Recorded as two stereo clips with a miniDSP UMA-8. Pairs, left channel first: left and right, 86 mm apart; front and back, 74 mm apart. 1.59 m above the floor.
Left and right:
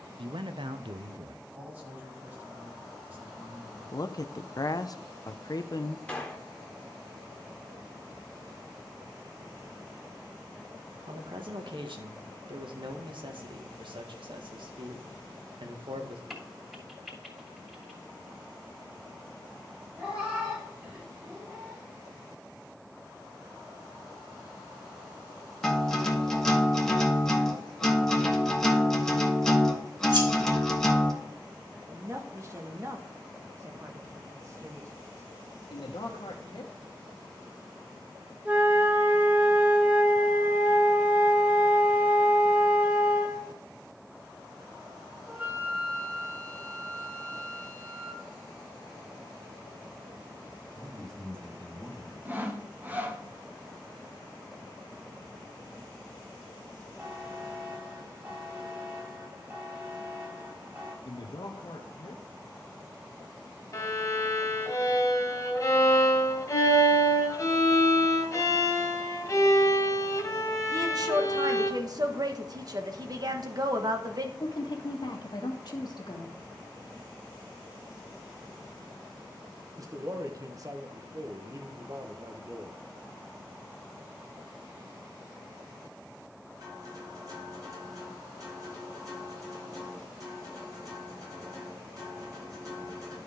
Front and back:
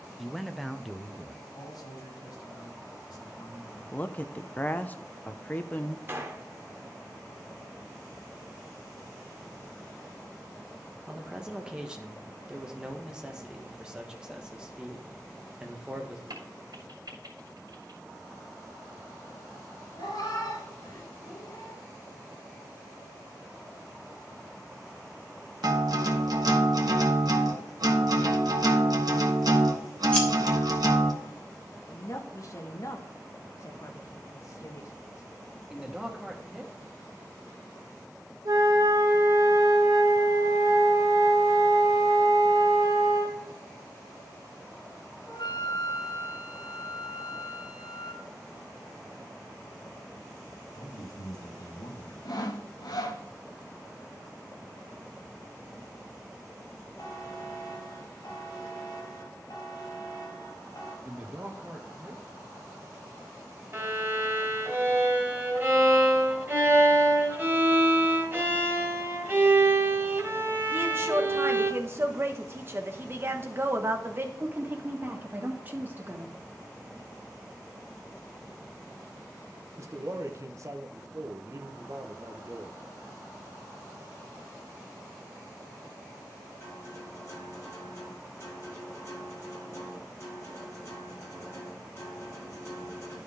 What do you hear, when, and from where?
0.2 s a man speaking: 90° right, 0.8 m
1.5 s a man speaking: 25° right, 5.5 m
3.9 s a man speaking: 60° left, 0.7 m
6.1 s a gunshot: 155° left, 1.4 m
11.1 s a man speaking: 100° right, 1.7 m
16.3 s a crack: straight behind, 2.5 m
20.0 s a cat meowing: 20° right, 3.5 m
25.6 s a guitar: 175° left, 1.4 m
30.1 s scissors: 75° right, 3.5 m
31.9 s a woman speaking: 40° right, 1.4 m
35.7 s a man speaking: 95° left, 1.9 m
38.5 s a flute: 160° right, 1.6 m
45.3 s a flute: 25° right, 5 m
50.8 s a man speaking: 10° left, 2.5 m
52.2 s sawing: 25° right, 1.1 m
57.0 s a buzzer: 25° right, 5.5 m
61.0 s a man speaking: 110° left, 1.1 m
63.7 s a violin: 130° left, 2.5 m
70.7 s a woman speaking: 125° right, 1.3 m
74.4 s a woman speaking: 120° left, 1.8 m
79.8 s a man speaking: 135° right, 1.2 m
86.6 s a guitar: 50° right, 5.5 m